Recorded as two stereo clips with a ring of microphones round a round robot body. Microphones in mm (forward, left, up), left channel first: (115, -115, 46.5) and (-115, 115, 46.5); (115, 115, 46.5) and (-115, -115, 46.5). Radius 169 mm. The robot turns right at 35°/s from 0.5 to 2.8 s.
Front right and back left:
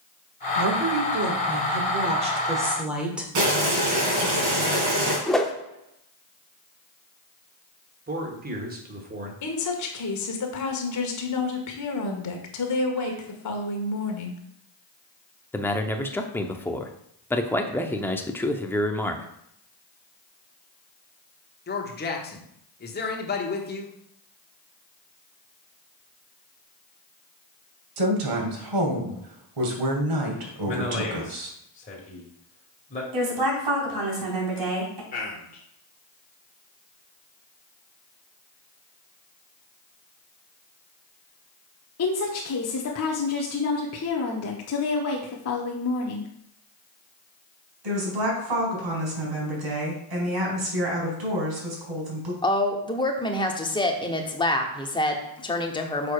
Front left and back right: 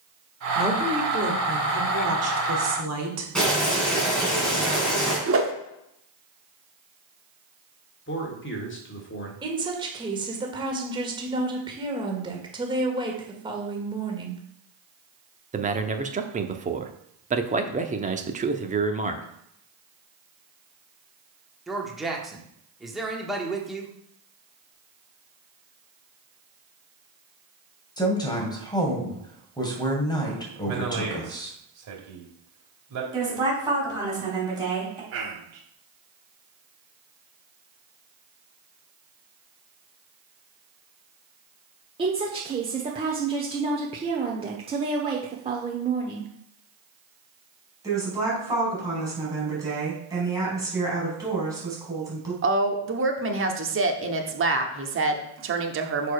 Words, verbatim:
Nobody but me had watched this slight. Or appears to the fore. In such cases, the passengers do not appear on deck till they awake the following morning. The matter never struck me before, but I quite recognize the truth of your remark. George Jackson, is there anybody with you? Sometimes home was where night overtook us, said he. Let there was a black fog upon this November day. And in such cases, the passengers do not appear on deck till they awake the following morning. There was a black fog upon this November day, and the atmosphere out of doors was cold and blue. Oh, the workman has to sit in its lap, he said, turning to her more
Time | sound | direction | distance
0.6 | a woman speaking | 140° left | 1.9 m
3.4 | boiling | 130° left | 4 m
5.3 | a whoosh | 135° right | 0.9 m
8.1 | a man speaking | 85° left | 1.8 m
9.4 | a woman speaking | 60° right | 1.9 m
15.5 | a man speaking | 120° right | 0.8 m
21.7 | a man speaking | 45° right | 1.4 m
28.0 | a woman speaking | 125° left | 2.5 m
30.6 | a man speaking | 110° right | 2.5 m
33.1 | a woman speaking | 145° left | 4 m
35.1 | a man speaking | 105° right | 1.9 m
42.0 | a woman speaking | 65° right | 1.3 m
47.8 | a woman speaking | 145° left | 4.5 m
52.4 | a woman speaking | 115° right | 1.2 m